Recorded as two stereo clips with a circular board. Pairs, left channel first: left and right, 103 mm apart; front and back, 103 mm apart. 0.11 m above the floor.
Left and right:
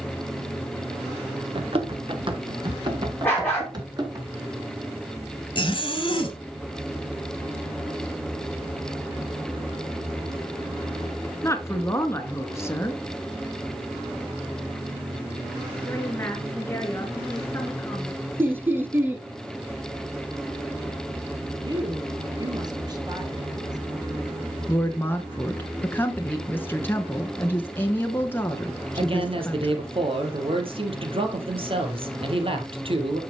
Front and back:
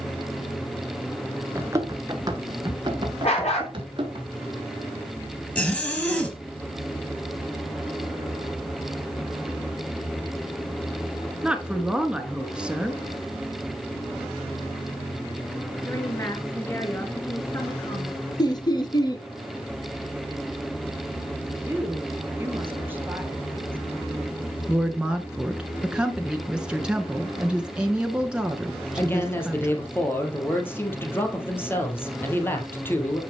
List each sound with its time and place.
1.6 s running footsteps: 115° right, 2.5 m; by 4.2 s 140° right, 4.5 m
3.2 s a dog barking: 15° left, 6.5 m
5.5 s a zipper: 70° left, 3 m
11.4 s a woman speaking: 110° left, 1.5 m
15.9 s a woman speaking: 45° left, 1.5 m
18.4 s laughter: 25° right, 2.5 m
21.6 s a woman speaking: 115° right, 2.0 m
24.7 s a woman speaking: 115° left, 1.2 m
29.0 s a man speaking: 70° right, 3 m